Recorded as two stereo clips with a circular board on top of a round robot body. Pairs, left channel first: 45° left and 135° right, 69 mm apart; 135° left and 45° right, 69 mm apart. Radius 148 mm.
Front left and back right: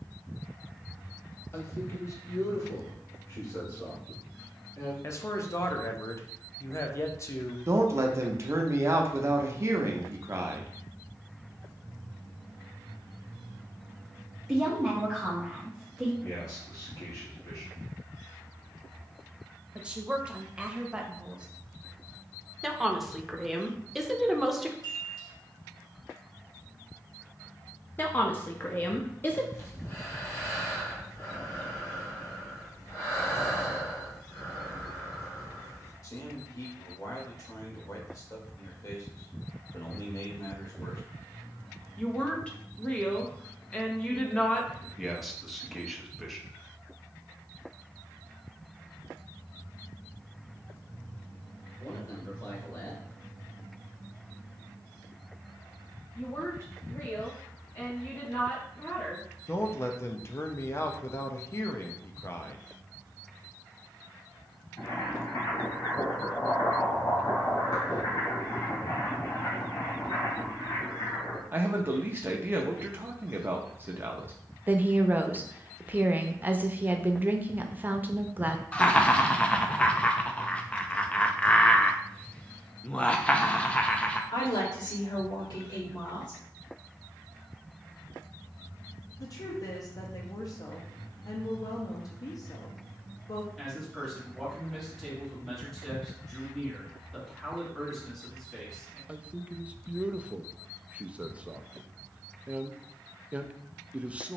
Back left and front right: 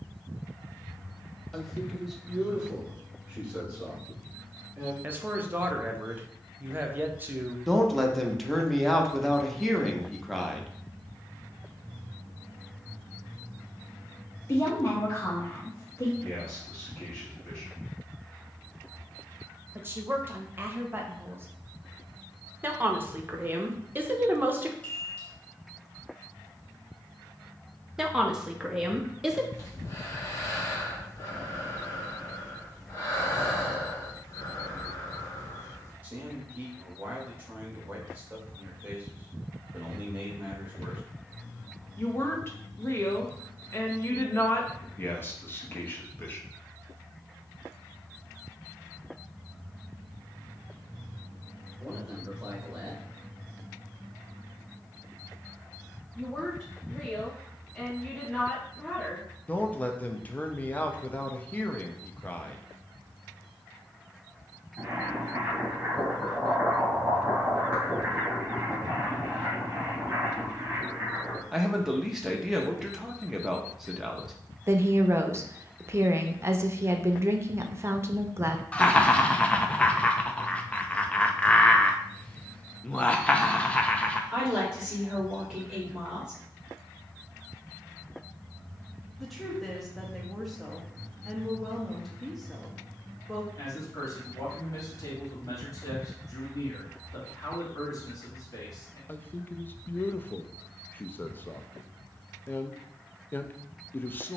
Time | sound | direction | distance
1.5 | a man speaking | 55° left | 1.0 m
5.0 | a man speaking | 10° left | 0.7 m
7.7 | a man speaking | 135° right | 0.8 m
14.5 | a woman speaking | 150° left | 1.1 m
16.2 | a man speaking | 60° left | 1.2 m
19.8 | a woman speaking | 70° right | 1.0 m
22.6 | a woman speaking | 50° right | 0.8 m
24.8 | a chime | 65° left | 1.4 m
28.0 | a woman speaking | 30° left | 0.7 m
29.5 | breathing | 95° left | 1.6 m
36.0 | a man speaking | 15° left | 1.3 m
42.0 | a woman speaking | 110° left | 0.9 m
45.0 | a man speaking | 135° left | 1.0 m
51.8 | a man speaking | 30° left | 2.0 m
56.1 | a woman speaking | 55° left | 2 m
59.5 | a man speaking | 75° left | 0.6 m
64.8 | boiling | 15° left | 1.8 m
71.5 | a man speaking | 125° right | 0.7 m
74.7 | a woman speaking | 80° right | 0.7 m
78.7 | laughter | 90° left | 0.5 m
84.3 | a woman speaking | 35° left | 2 m
89.2 | a woman speaking | 50° left | 0.8 m
93.6 | a man speaking | 135° left | 1.5 m
99.1 | a man speaking | 170° left | 0.5 m